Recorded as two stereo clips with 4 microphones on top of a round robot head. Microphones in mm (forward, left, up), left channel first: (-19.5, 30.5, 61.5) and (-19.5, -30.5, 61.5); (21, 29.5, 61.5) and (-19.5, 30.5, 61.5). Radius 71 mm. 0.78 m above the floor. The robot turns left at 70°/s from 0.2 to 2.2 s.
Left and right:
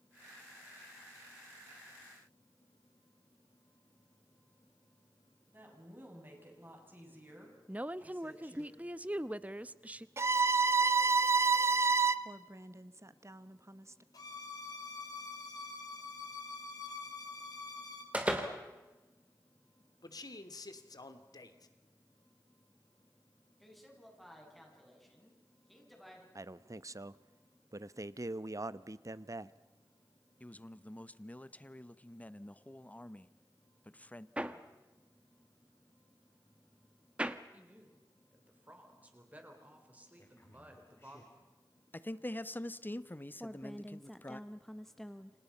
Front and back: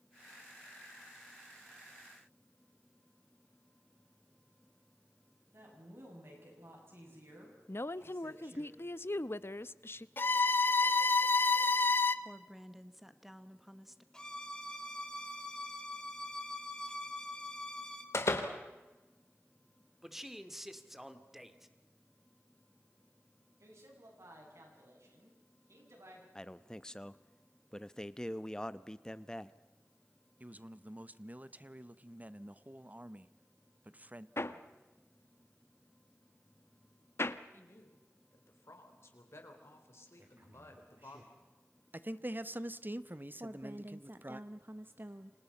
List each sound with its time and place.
5.5 s a woman speaking: 150° right, 7.5 m
7.7 s a woman speaking: 25° right, 0.8 m
10.2 s a violin: 45° right, 0.9 m
12.2 s a woman speaking: 95° right, 1.4 m
14.1 s a violin: 70° left, 4 m
18.1 s a door slam: 20° right, 2.5 m
20.0 s a man speaking: 95° left, 2.5 m
23.6 s a man speaking: straight behind, 7 m
26.4 s a man speaking: 75° right, 0.9 m
30.4 s a man speaking: 145° left, 1.0 m
34.4 s hammering: 20° right, 1.2 m
37.5 s a woman speaking: 25° right, 4.5 m
40.2 s a man speaking: 140° left, 3.5 m
41.9 s a man speaking: 145° left, 1.3 m
43.4 s a woman speaking: 175° left, 1.2 m